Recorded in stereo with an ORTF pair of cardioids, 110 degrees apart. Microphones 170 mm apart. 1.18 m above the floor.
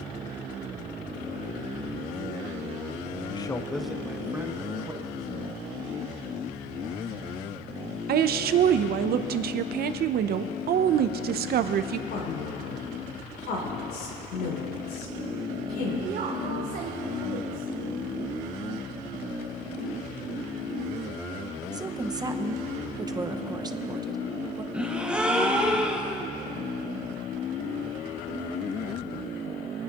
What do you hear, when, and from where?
3.3 s a man speaking: 30° left, 0.5 m; by 5.5 s 20° right, 2.5 m
8.1 s a woman speaking: 60° right, 0.6 m
12.1 s a woman speaking: 70° left, 3.5 m
16.0 s a woman speaking: 50° right, 1.2 m
21.7 s a woman speaking: 20° right, 0.8 m
24.7 s a gasp: 5° right, 1.0 m